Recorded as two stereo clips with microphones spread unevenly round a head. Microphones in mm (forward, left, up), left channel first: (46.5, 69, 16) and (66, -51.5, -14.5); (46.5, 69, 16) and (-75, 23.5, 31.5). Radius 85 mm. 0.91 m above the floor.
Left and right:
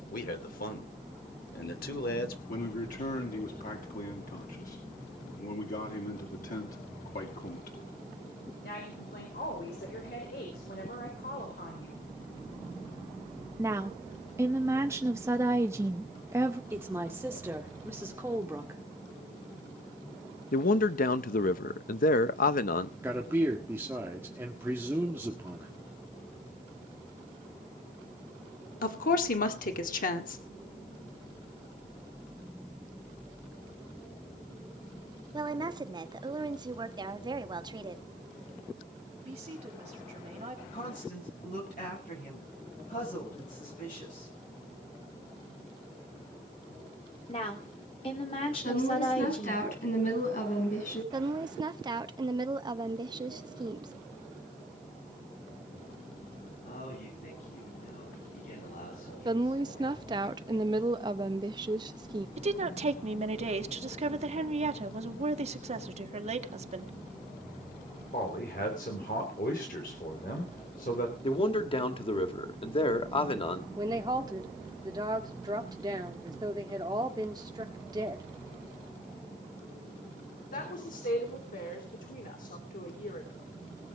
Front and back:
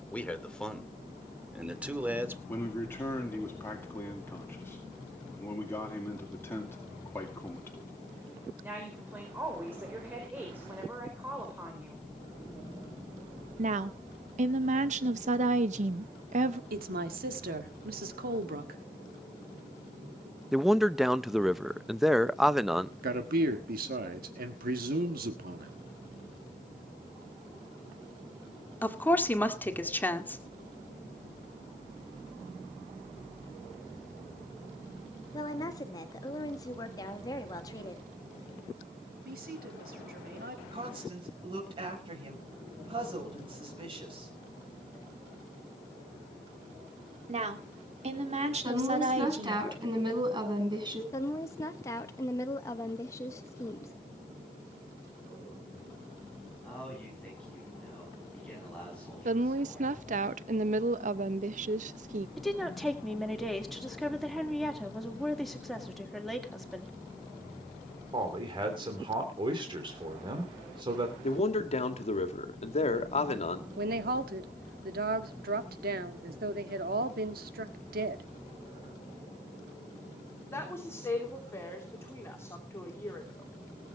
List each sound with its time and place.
0.1 s a man speaking: 100° left, 2.5 m; by 2.4 s 125° left, 2.5 m
2.5 s a man speaking: 90° left, 2.5 m
8.6 s a woman speaking: 125° left, 4 m
13.6 s a woman speaking: 135° right, 0.7 m
16.7 s a woman speaking: 155° right, 1.9 m
20.5 s a man speaking: 110° left, 0.8 m
23.0 s a man speaking: 155° right, 1.6 m
28.8 s a woman speaking: 95° left, 1.9 m
35.3 s a woman speaking: 40° right, 1.9 m
39.2 s a woman speaking: 135° right, 5 m
40.7 s a woman speaking: 150° left, 6 m
47.3 s a woman speaking: 165° left, 3 m
48.6 s a woman speaking: 145° left, 8 m
51.1 s a woman speaking: 45° right, 0.8 m
56.6 s a man speaking: 100° left, 8 m
59.2 s a woman speaking: 130° right, 0.7 m
62.4 s a woman speaking: 65° right, 1.8 m
68.1 s a man speaking: 145° left, 3 m
71.2 s a man speaking: 50° left, 2 m
73.8 s a woman speaking: 145° right, 1.6 m
80.5 s a woman speaking: 90° left, 3 m